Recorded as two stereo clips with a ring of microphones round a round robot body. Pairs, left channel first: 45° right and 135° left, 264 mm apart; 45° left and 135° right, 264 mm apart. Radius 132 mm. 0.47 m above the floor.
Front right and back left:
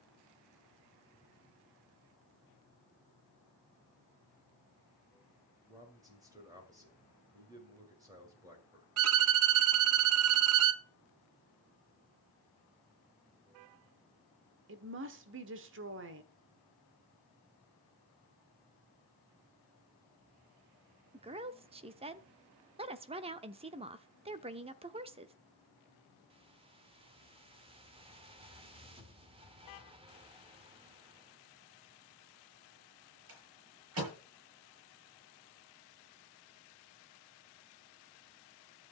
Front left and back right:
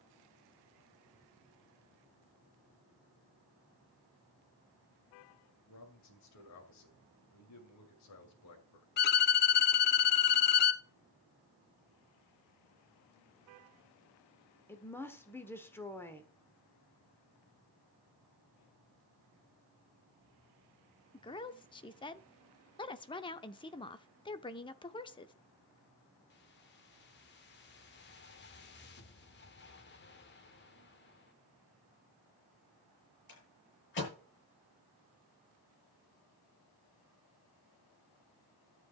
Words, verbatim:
Robinson stood opposite. He didn't look at Silas Blackburn. It must be destroyed. Girls, she said, let us run out and see them off. They're bringing up the horses.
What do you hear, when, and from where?
5.7 s a man speaking: 60° left, 2.5 m
9.0 s a violin: 100° left, 0.6 m
14.7 s a woman speaking: 125° left, 1.4 m
21.1 s a woman speaking: 95° left, 0.7 m
26.3 s a whoosh: 75° left, 1.6 m
33.3 s a rattle: 95° left, 8.5 m